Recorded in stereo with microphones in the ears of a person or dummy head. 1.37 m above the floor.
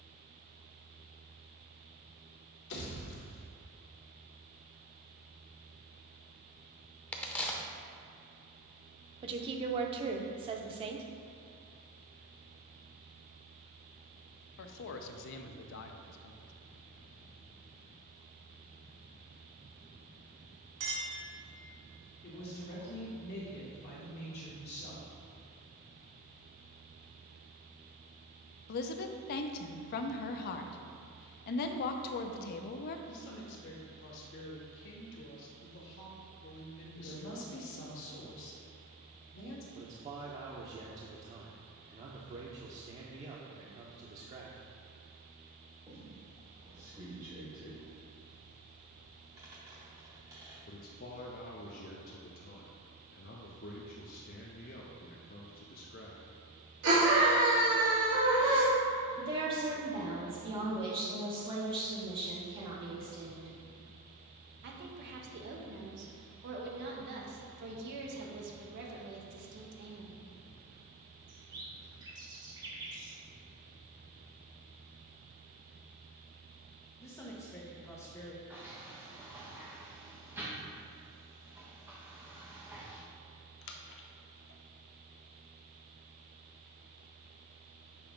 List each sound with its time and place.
2.7 s a pop: 70° left (ahead or behind), 1.4 m
7.1 s a crack: 10° left (ahead or behind), 0.7 m
9.2 s a woman speaking: 30° right (ahead or behind), 0.6 m
14.6 s a man speaking: 65° left (ahead or behind), 0.5 m
20.8 s a clink: 60° right (ahead or behind), 1.7 m
22.2 s a woman speaking: 55° left (ahead or behind), 1.9 m
28.7 s a woman speaking: 50° left (ahead or behind), 0.5 m
33.1 s a woman speaking: 60° left (ahead or behind), 1.3 m
37.0 s a woman speaking: 70° left (ahead or behind), 1.1 m
39.8 s a man speaking: 35° right (ahead or behind), 0.6 m
45.9 s a squeak: 15° right (ahead or behind), 1.7 m
50.7 s a man speaking: 45° left (ahead or behind), 0.6 m
56.8 s a scream: 70° right (ahead or behind), 1.9 m
59.2 s a woman speaking: 25° right (ahead or behind), 1.5 m
64.6 s a woman speaking: 55° right (ahead or behind), 1.1 m
71.3 s a bird: 20° right (ahead or behind), 0.9 m
77.0 s a woman speaking: 15° left (ahead or behind), 1.1 m
78.5 s a sliding door: 5° right (ahead or behind), 0.7 m
83.6 s a splash: 65° left (ahead or behind), 0.6 m